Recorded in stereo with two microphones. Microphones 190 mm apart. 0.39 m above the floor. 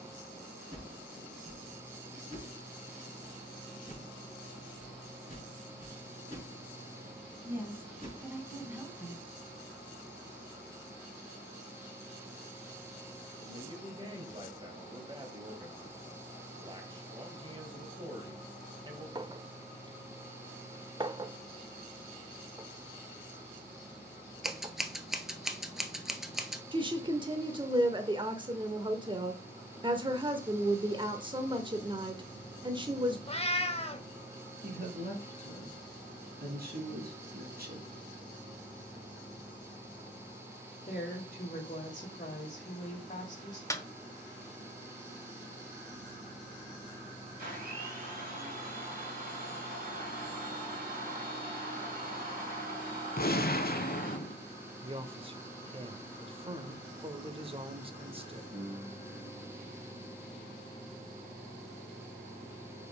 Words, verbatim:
Yes, but I can't help it. When you began Lifehound were badly organized, lacked strong hands of authority, and were She should continue to live at the Occidental Hotel, as her husband would be out so much at night, and she was He had left her, and she was wretched. There, to her glad surprise, he lay fast asleep. The officer, pale but firm, folded his arms and stood.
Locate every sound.
0.7 s a whoosh: 40° right (ahead or behind), 5 m
7.4 s a woman speaking: 10° right (ahead or behind), 3 m
13.4 s a man speaking: 25° right (ahead or behind), 2 m
19.1 s a clink: 25° right (ahead or behind), 0.5 m
24.4 s scissors: centre (ahead or behind), 1.2 m
26.7 s a woman speaking: 25° right (ahead or behind), 0.9 m
33.3 s a cat meowing: 30° left (ahead or behind), 0.7 m
34.6 s a woman speaking: 55° right (ahead or behind), 3.5 m
40.9 s a woman speaking: 45° left (ahead or behind), 1.7 m
43.7 s a snare drum: 15° left (ahead or behind), 0.9 m
47.4 s a blender: 45° right (ahead or behind), 5 m
53.2 s a gunshot: 55° left (ahead or behind), 0.6 m
54.8 s a man speaking: 30° right (ahead or behind), 0.9 m
58.5 s a piano: 80° right, 2 m